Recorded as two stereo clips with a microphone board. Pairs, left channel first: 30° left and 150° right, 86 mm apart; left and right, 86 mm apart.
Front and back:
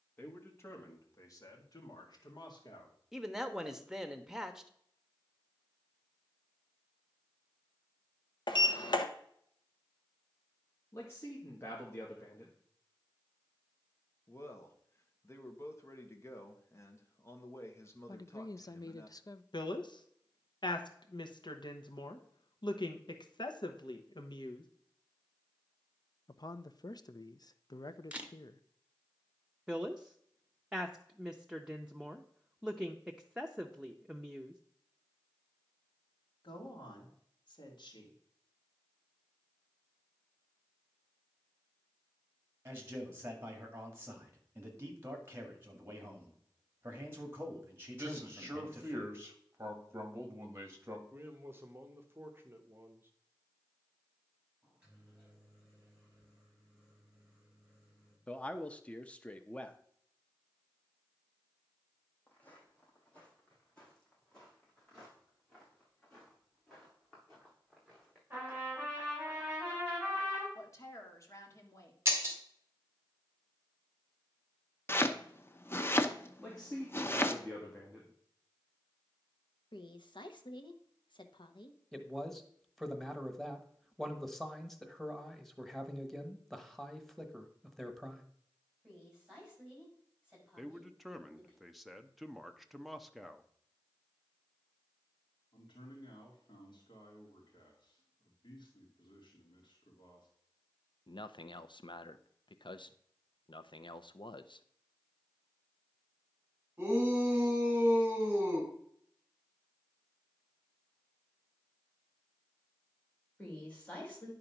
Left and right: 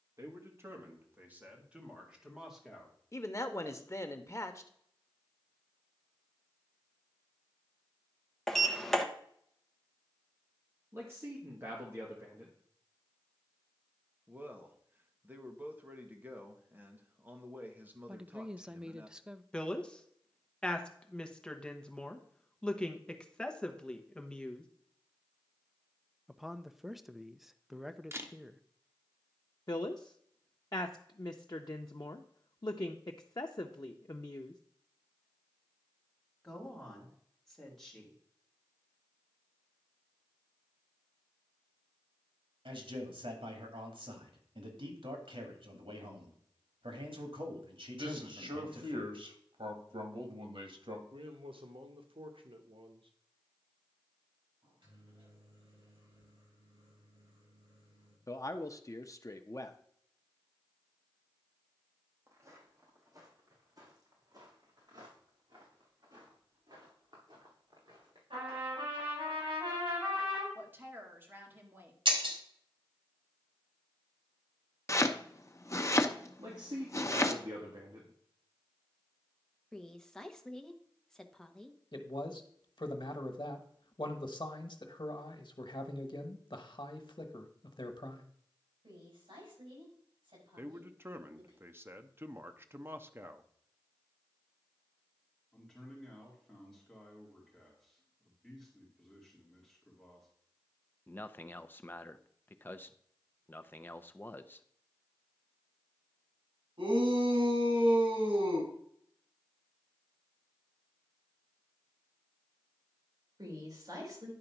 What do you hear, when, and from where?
0.2 s a man speaking: 35° right, 1.6 m; by 3.0 s straight ahead, 2.5 m
3.1 s a man speaking: 125° left, 0.9 m
8.5 s a sliding door: 5° left, 0.9 m
10.9 s a man speaking: 30° right, 1.6 m
14.3 s a man speaking: 25° right, 1.3 m
18.1 s a woman speaking: 10° right, 0.5 m
19.5 s a woman speaking: 10° left, 1.0 m
26.3 s a man speaking: straight ahead, 0.5 m
28.1 s a camera shutter: 95° right, 0.8 m
29.7 s a woman speaking: 125° left, 0.6 m
36.4 s a woman speaking: 5° left, 2.5 m
42.6 s a man speaking: 90° right, 2 m
48.0 s a man speaking: 90° right, 1.8 m
51.1 s a man speaking: 90° right, 1.1 m
54.6 s a microwave: 75° right, 5.5 m
58.3 s a man speaking: 95° left, 0.7 m
62.3 s footsteps: 40° right, 2.5 m; by 68.2 s 60° right, 6 m
68.3 s a trumpet: 80° right, 4.5 m
70.5 s a woman speaking: 25° right, 1.9 m
72.0 s breaking glass: 90° right, 1.9 m
74.9 s chopping: 70° left, 0.6 m
76.4 s a man speaking: 55° right, 1.9 m
79.7 s a woman speaking: 5° left, 1.0 m
81.9 s a man speaking: 115° left, 1.2 m
88.8 s a woman speaking: 75° right, 6 m
90.6 s a man speaking: 60° right, 0.6 m
95.5 s a man speaking: 5° left, 2 m
101.1 s a man speaking: 25° left, 0.6 m
106.8 s a shout: 80° right, 4.5 m
113.4 s a woman speaking: 45° right, 3.5 m